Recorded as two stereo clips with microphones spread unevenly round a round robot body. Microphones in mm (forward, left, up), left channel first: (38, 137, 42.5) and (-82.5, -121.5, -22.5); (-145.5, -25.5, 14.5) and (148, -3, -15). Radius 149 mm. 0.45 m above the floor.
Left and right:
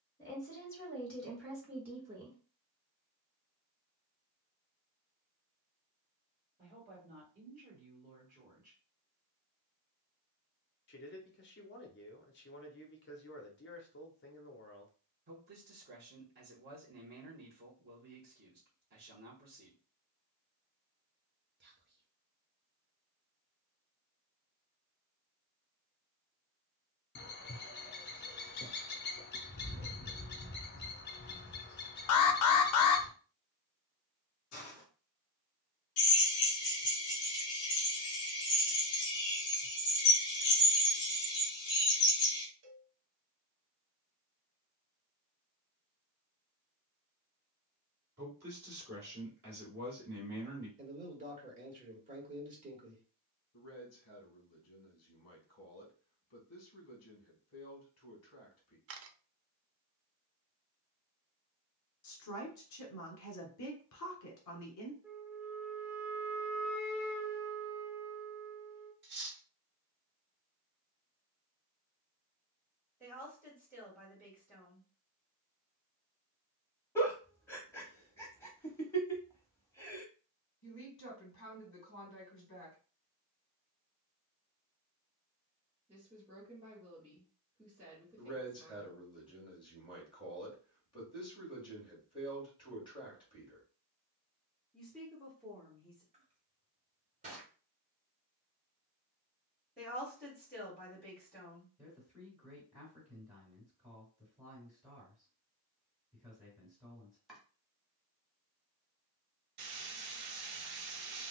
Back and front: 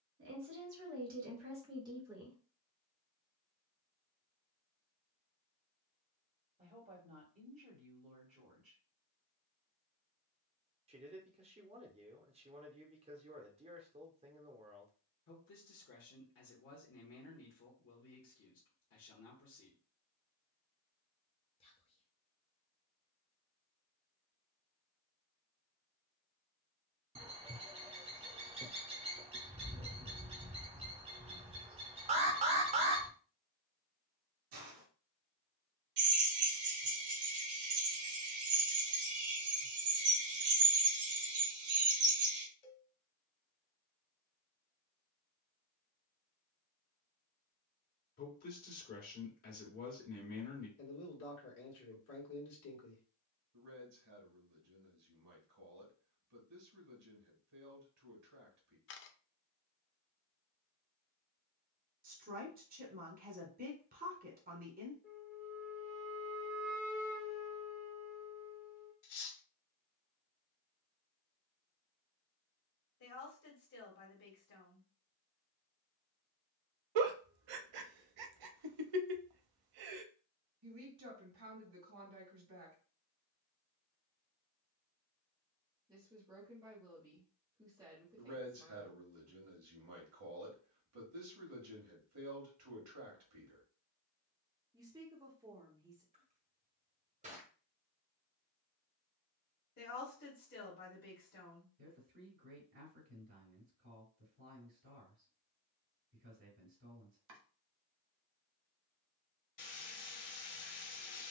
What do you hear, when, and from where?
0.2 s a woman speaking: 20° right, 1.8 m; by 2.4 s 75° right, 1.3 m
6.6 s a woman speaking: 45° right, 1.6 m
10.9 s a man speaking: 30° left, 0.7 m
15.3 s a man speaking: 140° right, 1.2 m
21.6 s whispering: 105° right, 1.1 m
27.1 s a bird: 30° left, 0.7 m
32.1 s an alarm: 60° left, 0.5 m
34.5 s a hiss: 20° left, 1.6 m
36.0 s a drill: 45° left, 1.2 m
42.6 s a cowbell: 165° right, 1.0 m
48.2 s a man speaking: 125° right, 1.9 m
50.8 s a man speaking: 150° right, 1.6 m
53.5 s a man speaking: 25° left, 1.5 m
58.9 s a camera shutter: 125° right, 0.5 m
62.0 s a woman speaking: 45° left, 1.2 m
65.0 s a flute: 160° right, 0.9 m
69.0 s cutlery clinking: 155° right, 1.3 m
73.0 s a woman speaking: 175° right, 1.5 m
77.0 s a giggle: 15° right, 0.5 m
80.6 s a woman speaking: 15° left, 2 m
85.9 s a woman speaking: 55° right, 1.4 m
88.2 s a man speaking: 15° right, 1.7 m
94.7 s a woman speaking: 45° right, 0.8 m
96.1 s crushing: 55° right, 1.4 m
99.8 s a woman speaking: 175° left, 1.4 m
101.8 s a man speaking: 20° right, 2.5 m
107.3 s chopping: 25° right, 1.0 m
109.6 s frying: 115° right, 1.4 m